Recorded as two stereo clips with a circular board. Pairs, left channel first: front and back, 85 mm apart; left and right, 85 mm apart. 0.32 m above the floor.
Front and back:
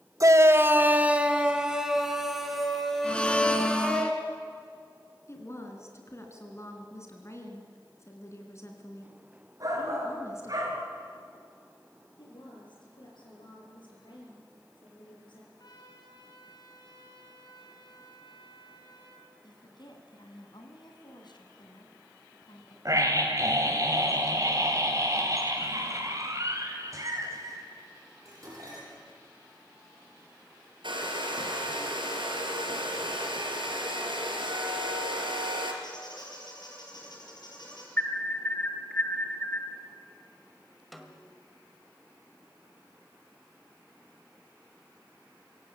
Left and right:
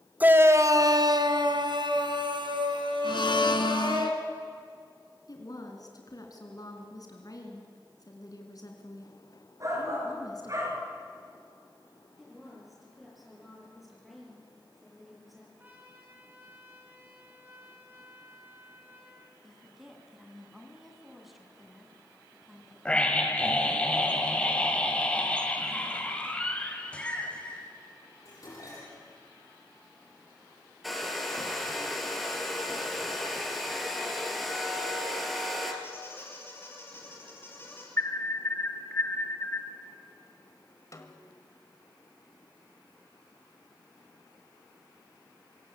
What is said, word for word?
It was to put up so long with Mister Rain, said Lydia resentfully. Honest. It was to put up so long with Mister Rain, said Lydia resentfully. You forget that I'm only a forester here.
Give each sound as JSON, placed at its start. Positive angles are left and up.
{"t": 0.2, "sound": "a shout", "azimuth_deg": -155, "distance_m": 1.2}
{"t": 3.0, "sound": "a blender", "azimuth_deg": 75, "distance_m": 1.3}
{"t": 5.3, "sound": "a woman speaking", "azimuth_deg": 50, "distance_m": 3.5}
{"t": 9.6, "sound": "a shout", "azimuth_deg": -140, "distance_m": 4.5}
{"t": 12.2, "sound": "a woman speaking", "azimuth_deg": 0, "distance_m": 8.0}
{"t": 15.6, "sound": "a trumpet", "azimuth_deg": -25, "distance_m": 4.5}
{"t": 19.4, "sound": "a woman speaking", "azimuth_deg": -5, "distance_m": 3.0}
{"t": 22.9, "sound": "a scream", "azimuth_deg": 160, "distance_m": 1.8}
{"t": 28.2, "sound": "dishes clattering", "azimuth_deg": 135, "distance_m": 7.0}
{"t": 30.8, "sound": "a hair dryer", "azimuth_deg": 180, "distance_m": 3.0}
{"t": 35.8, "sound": "a squeak", "azimuth_deg": 25, "distance_m": 5.5}
{"t": 38.0, "sound": "an alarm", "azimuth_deg": 55, "distance_m": 1.6}
{"t": 40.9, "sound": "a snare drum", "azimuth_deg": 90, "distance_m": 1.7}